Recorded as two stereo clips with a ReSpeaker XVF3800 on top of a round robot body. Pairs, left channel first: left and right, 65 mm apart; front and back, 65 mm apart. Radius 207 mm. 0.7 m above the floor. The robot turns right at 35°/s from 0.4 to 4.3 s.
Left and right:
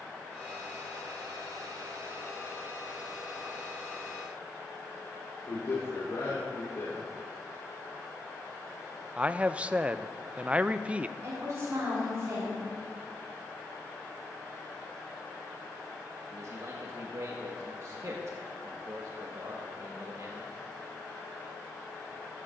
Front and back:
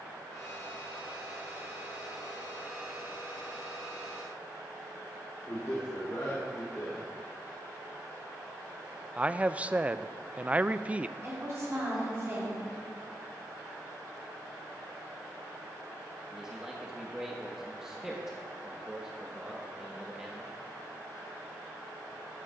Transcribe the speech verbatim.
I have said, and I repeat, Edward smiled and said, Does he like it to be brave with his spirit, of course, with Bob being another man?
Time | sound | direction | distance
5.5 | a man speaking | 50° left | 3 m
9.2 | a man speaking | 140° right | 0.6 m
11.2 | a woman speaking | 135° right | 4.5 m
16.3 | a man speaking | 105° right | 1.5 m